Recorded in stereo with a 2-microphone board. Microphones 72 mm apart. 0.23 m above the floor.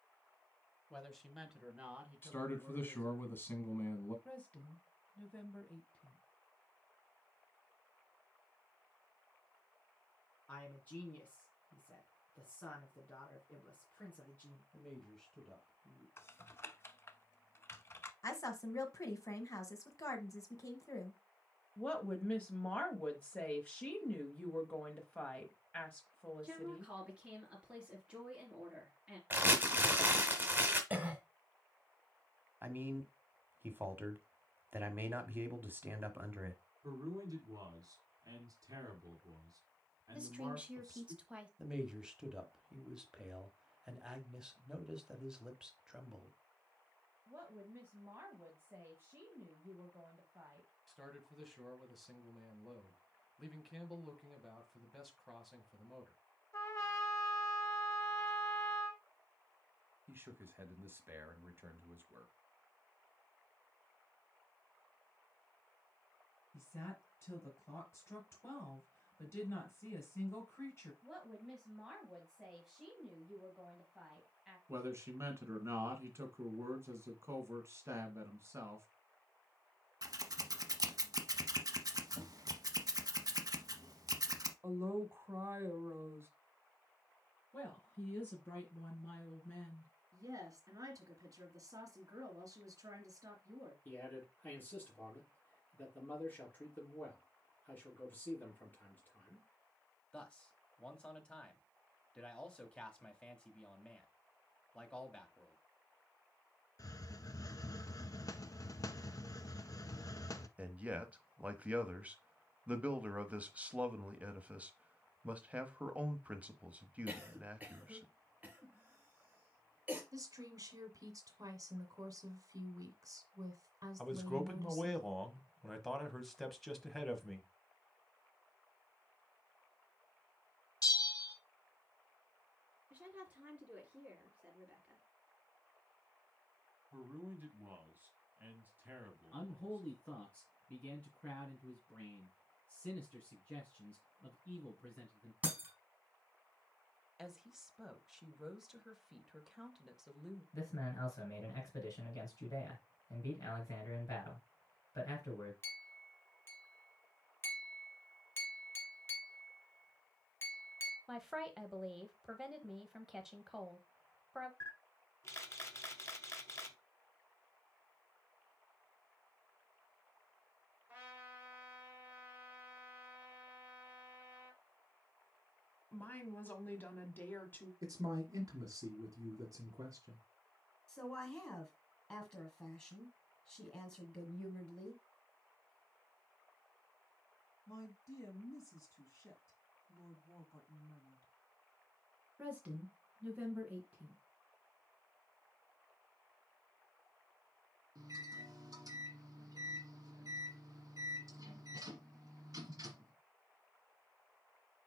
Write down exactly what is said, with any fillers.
Whether she meant it or not, he started for the shore with a single man look. Dresden, November eighteenth. I am a genius, he said, the son of the daughter of Iblis, prince of the genii. The major stood up. I saw some real pretty frame houses with gardens as we came through. What would Miss Marwood say if she knew you were going to fight? Asked Felicity. General Hall became a place of joy and order, and... I mean, he faltered, that I may not be able to stand up under it. For ruined it was, and terrible it was. And this dream she repeats twice. The major stood up. He was pale, and Agnes noticed that his lips trembled. What would Miss Marwood say if she knew you were going to fight? Started for the shore with a single man load, leaving Campbell looking about for the best crossing for the motor. He shook his head in despair and returned to his work. He sat till the clock struck twelve, but did not see a single creature. What would Miss Marwood say if she knew you were going to fight? After Whether she meant it or not, he took her words as a covert stab at himself. A low cry arose. Well, he is a bright one, my old man. Yes, and I took a picture of the saucy girl while she was trying to stop York. He added, I insist upon it, that the mother shall treat them well. I shall go to see them from time to time. Thus, once on a time, did I also cast my fancy beyond man, like all Backworld. And yet, like the others, the builder of this slovenly edifice must have her own principles of beauty and accuracy. This dream she repeats twice in the course of a few weeks, with as I was groping my way along when I thought I heard steps just ahead of me. I shan't have time to do it here, said Rebecca. For ruined it was, and terrible. Unholy thoughts began to crowd into his brain. Sinister suggestions of evil presented them. As he spoke, she rose to her feet, her countenance illumined. This man also made an expedition against Judea, and beat Alexander in battle. But afterward... My fright, I believe, prevented me from catching cold. For a... Mine was only done a day or two. It's my intimacy with you that's in question. So I have, after a fashion, she answered good-humoredly. My dear Missus Touchette, Lord Warburton murmured. Dresden, November eighteenth.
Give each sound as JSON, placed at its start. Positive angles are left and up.
{"t": 0.9, "sound": "a man speaking", "side_deg": 10, "distance_m": 1.2}
{"t": 2.2, "sound": "a man speaking", "side_deg": 30, "distance_m": 1.8}
{"t": 4.2, "sound": "a woman speaking", "side_deg": 20, "distance_m": 1.4}
{"t": 10.5, "sound": "a man speaking", "side_deg": 25, "distance_m": 2.0}
{"t": 14.7, "sound": "a man speaking", "side_deg": 5, "distance_m": 1.5}
{"t": 16.2, "sound": "typing on a keyboard", "side_deg": 35, "distance_m": 0.6}
{"t": 18.2, "sound": "a woman speaking", "side_deg": 45, "distance_m": 1.5}
{"t": 21.8, "sound": "a woman speaking", "side_deg": 20, "distance_m": 1.0}
{"t": 26.4, "sound": "a woman speaking", "side_deg": -15, "distance_m": 3.5}
{"t": 29.3, "sound": "crumpling", "side_deg": -30, "distance_m": 1.4}
{"t": 30.9, "sound": "a cough", "side_deg": -20, "distance_m": 1.3}
{"t": 32.6, "sound": "a man speaking", "side_deg": -30, "distance_m": 1.1}
{"t": 36.8, "sound": "a man speaking", "side_deg": -55, "distance_m": 2.5}
{"t": 40.1, "sound": "a woman speaking", "side_deg": -15, "distance_m": 1.1}
{"t": 41.6, "sound": "a man speaking", "side_deg": -10, "distance_m": 1.2}
{"t": 47.3, "sound": "a woman speaking", "side_deg": -35, "distance_m": 1.2}
{"t": 50.9, "sound": "a man speaking", "side_deg": 0, "distance_m": 1.6}
{"t": 56.5, "sound": "a trumpet", "side_deg": 45, "distance_m": 2.0}
{"t": 60.1, "sound": "a man speaking", "side_deg": -30, "distance_m": 1.2}
{"t": 66.5, "sound": "a woman speaking", "side_deg": 35, "distance_m": 4.0}
{"t": 71.0, "sound": "a woman speaking", "side_deg": -5, "distance_m": 1.9}
{"t": 74.7, "sound": "a man speaking", "side_deg": -40, "distance_m": 2.0}
{"t": 80.0, "sound": "scissors", "side_deg": -55, "distance_m": 0.7}
{"t": 84.6, "sound": "a woman speaking", "side_deg": -35, "distance_m": 1.4}
{"t": 87.5, "sound": "a woman speaking", "side_deg": 25, "distance_m": 3.0}
{"t": 90.1, "sound": "a woman speaking", "side_deg": -50, "distance_m": 2.5}
{"t": 93.8, "sound": "a man speaking", "side_deg": 25, "distance_m": 3.5}
{"t": 100.1, "sound": "a man speaking", "side_deg": 15, "distance_m": 1.3}
{"t": 106.8, "sound": "a hiss", "side_deg": 55, "distance_m": 0.6}
{"t": 110.6, "sound": "a man speaking", "side_deg": -20, "distance_m": 0.9}
{"t": 117.1, "sound": "a cough", "side_deg": -25, "distance_m": 4.0}
{"t": 120.1, "sound": "a woman speaking", "side_deg": -55, "distance_m": 1.8}
{"t": 124.0, "sound": "a man speaking", "side_deg": 5, "distance_m": 1.2}
{"t": 130.8, "sound": "a bell", "side_deg": 60, "distance_m": 1.7}
{"t": 132.9, "sound": "a woman speaking", "side_deg": -20, "distance_m": 3.5}
{"t": 136.9, "sound": "a man speaking", "side_deg": -25, "distance_m": 1.8}
{"t": 139.3, "sound": "a man speaking", "side_deg": 20, "distance_m": 2.5}
{"t": 145.4, "sound": "breaking glass", "side_deg": -20, "distance_m": 4.0}
{"t": 147.2, "sound": "a woman speaking", "side_deg": -5, "distance_m": 1.0}
{"t": 150.5, "sound": "a man speaking", "side_deg": 45, "distance_m": 3.0}
{"t": 155.6, "sound": "a clink", "side_deg": 35, "distance_m": 2.0}
{"t": 161.1, "sound": "a woman speaking", "side_deg": -5, "distance_m": 0.9}
{"t": 164.6, "sound": "a camera shutter", "side_deg": 40, "distance_m": 1.0}
{"t": 170.9, "sound": "a trumpet", "side_deg": -20, "distance_m": 4.0}
{"t": 175.9, "sound": "a woman speaking", "side_deg": 25, "distance_m": 1.3}
{"t": 177.8, "sound": "a man speaking", "side_deg": -55, "distance_m": 2.0}
{"t": 180.9, "sound": "a woman speaking", "side_deg": 15, "distance_m": 1.7}
{"t": 187.7, "sound": "a woman speaking", "side_deg": 45, "distance_m": 2.0}
{"t": 192.4, "sound": "a woman speaking", "side_deg": -20, "distance_m": 3.0}
{"t": 197.9, "sound": "a microwave", "side_deg": -55, "distance_m": 1.7}